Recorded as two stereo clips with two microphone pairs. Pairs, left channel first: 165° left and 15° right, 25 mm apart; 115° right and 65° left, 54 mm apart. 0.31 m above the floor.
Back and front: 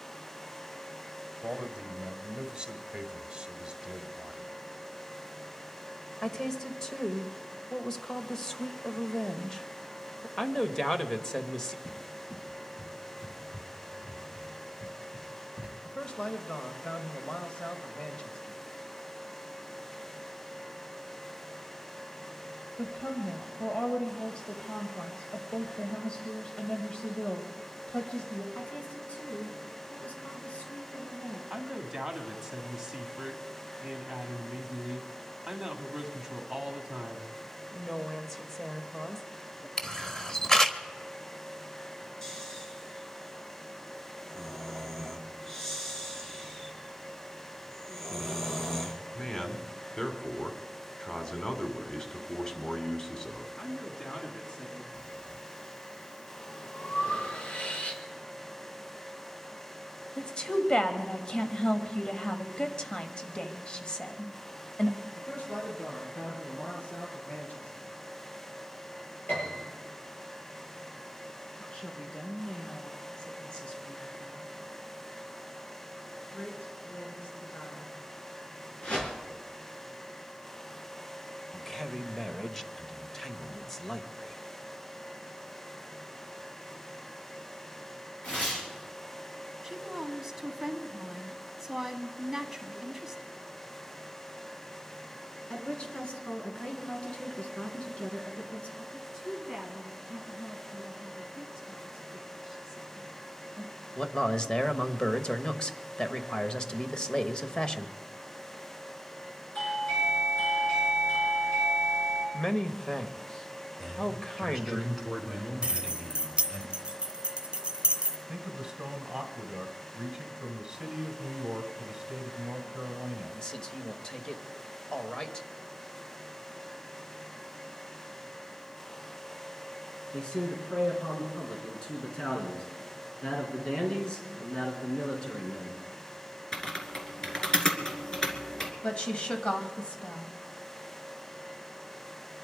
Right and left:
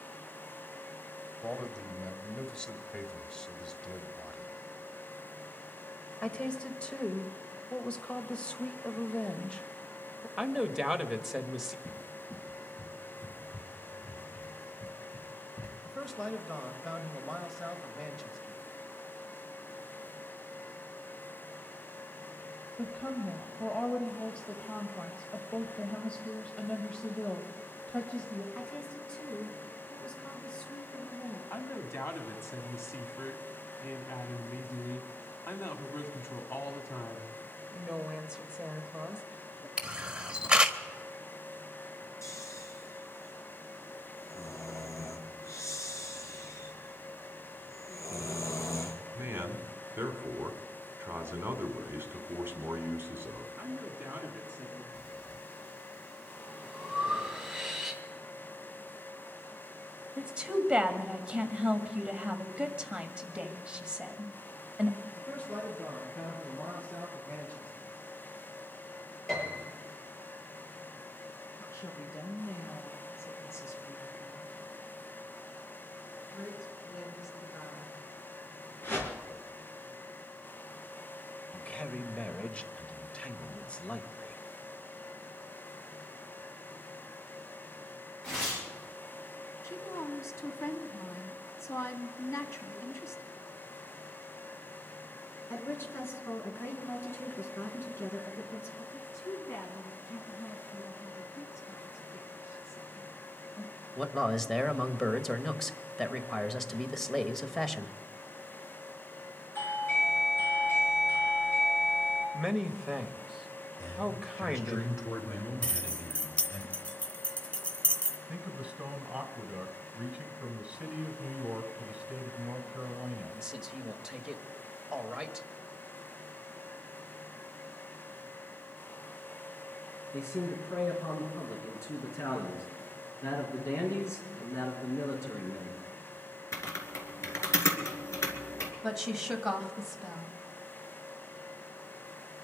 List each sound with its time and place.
1.4 s a man speaking: 50° right, 1.4 m
6.2 s a woman speaking: 150° right, 1.1 m
10.4 s a man speaking: 145° left, 0.9 m
11.8 s a cupboard door: 70° right, 2.5 m
15.8 s a man speaking: 160° left, 1.2 m
22.8 s a woman speaking: 170° right, 1.5 m
28.6 s a woman speaking: straight behind, 3.5 m
31.5 s a man speaking: 90° right, 2 m
37.7 s a woman speaking: 110° left, 0.9 m
39.8 s a camera shutter: 125° left, 1.2 m
42.2 s snoring: 125° right, 3 m
49.1 s a man speaking: 110° left, 2.5 m
53.6 s a man speaking: 125° left, 3 m
54.9 s breathing: 150° left, 1.6 m
60.2 s a woman speaking: 130° left, 1.4 m
65.2 s a man speaking: 175° right, 5 m
69.3 s a piano: 165° left, 8.5 m
71.6 s a woman speaking: 145° right, 4.5 m
76.3 s a woman speaking: 150° left, 4 m
78.8 s a whoosh: 160° right, 4.5 m
81.5 s a man speaking: 135° right, 0.9 m
88.2 s tearing paper: 170° left, 9.5 m
89.6 s a woman speaking: 95° right, 1.9 m
95.5 s a woman speaking: 150° right, 3 m
98.9 s a woman speaking: 125° right, 2.5 m
104.0 s a man speaking: 170° left, 1.1 m
109.5 s a doorbell: 155° right, 5.5 m
112.3 s a man speaking: 145° left, 1.0 m
113.8 s a man speaking: 110° right, 4 m
115.6 s keys jangling: 55° right, 2 m
118.3 s a man speaking: 20° left, 1.2 m
123.3 s a man speaking: 135° left, 1.1 m
130.1 s a man speaking: 140° right, 4 m
136.5 s typing on a keyboard: 135° right, 2.5 m
138.8 s a woman speaking: 145° left, 2 m